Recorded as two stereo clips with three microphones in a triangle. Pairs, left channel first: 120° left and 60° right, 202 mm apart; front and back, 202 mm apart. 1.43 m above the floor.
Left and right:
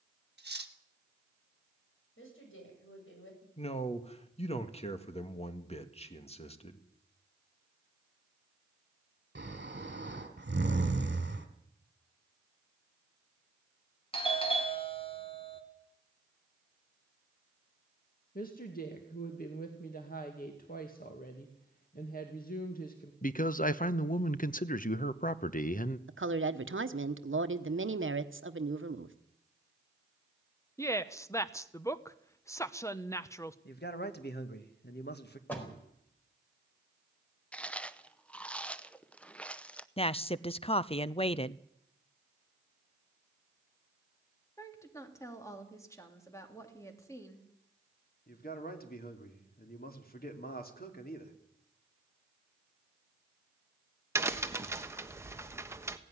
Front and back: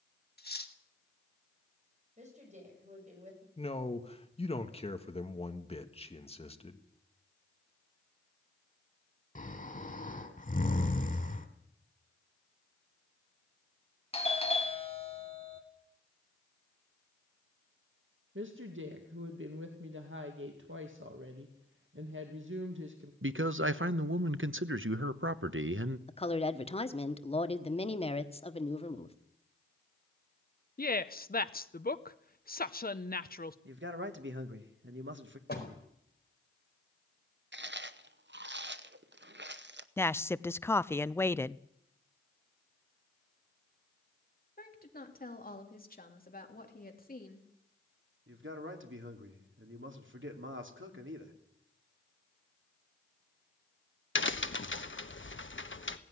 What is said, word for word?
No, you don't care for them one bit, she insisted. Because I find the woman considers you her property, and A colored advertisement lauded the many merits of a new vermouth. Yes, that's the book. Such a natural. You've got a right to be hungry, and you mustn't forget. Nash sipped his coffee and waited. Frank did not tell all of his chums about what he had seen. You've got a right to be hungry, and you mustn't forget Ma's cooking either.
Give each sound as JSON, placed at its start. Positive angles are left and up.
{"t": 0.4, "sound": "cutlery clinking", "azimuth_deg": -35, "distance_m": 1.4}
{"t": 2.2, "sound": "a woman speaking", "azimuth_deg": 125, "distance_m": 8.0}
{"t": 3.6, "sound": "a man speaking", "azimuth_deg": 60, "distance_m": 1.7}
{"t": 9.3, "sound": "snoring", "azimuth_deg": -40, "distance_m": 2.0}
{"t": 14.1, "sound": "a doorbell", "azimuth_deg": 60, "distance_m": 2.0}
{"t": 18.4, "sound": "a woman speaking", "azimuth_deg": 165, "distance_m": 2.0}
{"t": 23.2, "sound": "a man speaking", "azimuth_deg": 170, "distance_m": 0.9}
{"t": 26.1, "sound": "a woman speaking", "azimuth_deg": -60, "distance_m": 1.1}
{"t": 30.8, "sound": "a woman speaking", "azimuth_deg": 45, "distance_m": 0.9}
{"t": 33.6, "sound": "a man speaking", "azimuth_deg": 155, "distance_m": 1.8}
{"t": 35.5, "sound": "a door slam", "azimuth_deg": 40, "distance_m": 4.5}
{"t": 37.5, "sound": "chewing", "azimuth_deg": -155, "distance_m": 0.8}
{"t": 40.0, "sound": "a man speaking", "azimuth_deg": 75, "distance_m": 0.5}
{"t": 44.6, "sound": "a woman speaking", "azimuth_deg": 45, "distance_m": 3.0}
{"t": 48.3, "sound": "a man speaking", "azimuth_deg": 165, "distance_m": 2.5}
{"t": 54.1, "sound": "a crack", "azimuth_deg": 15, "distance_m": 1.1}